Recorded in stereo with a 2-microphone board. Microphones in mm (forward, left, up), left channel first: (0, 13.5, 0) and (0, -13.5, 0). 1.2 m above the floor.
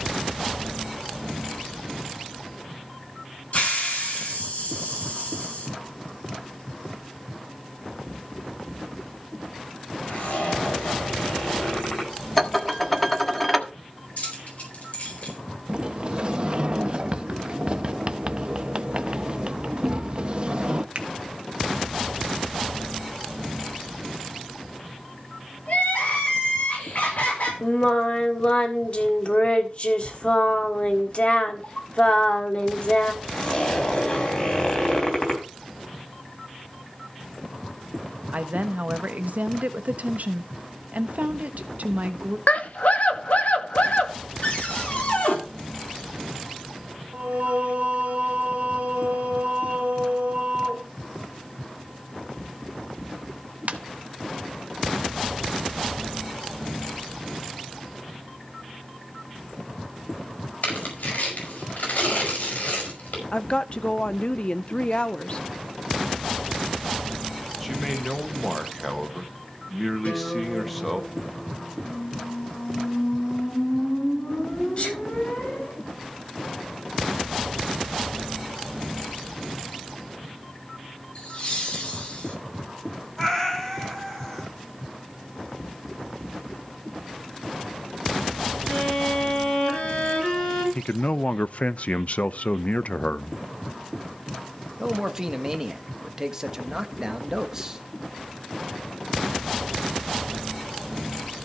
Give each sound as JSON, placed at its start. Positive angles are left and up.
{"t": 3.5, "sound": "a hiss", "side_deg": 65, "distance_m": 8.5}
{"t": 10.1, "sound": "a zipper", "side_deg": 70, "distance_m": 9.0}
{"t": 12.4, "sound": "dishes clattering", "side_deg": 5, "distance_m": 1.3}
{"t": 14.2, "sound": "keys jangling", "side_deg": 65, "distance_m": 4.0}
{"t": 15.7, "sound": "a sliding door", "side_deg": -35, "distance_m": 0.5}
{"t": 20.9, "sound": "a finger snap", "side_deg": -45, "distance_m": 1.1}
{"t": 25.7, "sound": "crying", "side_deg": 75, "distance_m": 6.0}
{"t": 27.6, "sound": "singing", "side_deg": 45, "distance_m": 1.7}
{"t": 33.2, "sound": "a zipper", "side_deg": 35, "distance_m": 4.0}
{"t": 38.3, "sound": "a woman speaking", "side_deg": -70, "distance_m": 1.0}
{"t": 42.5, "sound": "a scream", "side_deg": 65, "distance_m": 1.7}
{"t": 44.4, "sound": "a cupboard door", "side_deg": 65, "distance_m": 3.5}
{"t": 47.1, "sound": "singing", "side_deg": -65, "distance_m": 2.0}
{"t": 53.7, "sound": "a ringtone", "side_deg": -65, "distance_m": 0.9}
{"t": 60.6, "sound": "tearing paper", "side_deg": 90, "distance_m": 4.5}
{"t": 63.3, "sound": "a woman speaking", "side_deg": 40, "distance_m": 0.7}
{"t": 67.6, "sound": "a man speaking", "side_deg": 5, "distance_m": 1.8}
{"t": 70.0, "sound": "a guitar", "side_deg": 70, "distance_m": 7.0}
{"t": 71.8, "sound": "a squeak", "side_deg": 65, "distance_m": 3.5}
{"t": 74.8, "sound": "a sneeze", "side_deg": 45, "distance_m": 7.0}
{"t": 81.2, "sound": "laughter", "side_deg": 45, "distance_m": 4.5}
{"t": 83.2, "sound": "a cat meowing", "side_deg": 15, "distance_m": 2.5}
{"t": 88.7, "sound": "a violin", "side_deg": 40, "distance_m": 6.0}
{"t": 90.8, "sound": "a man speaking", "side_deg": 55, "distance_m": 0.5}
{"t": 94.8, "sound": "a man speaking", "side_deg": -25, "distance_m": 1.2}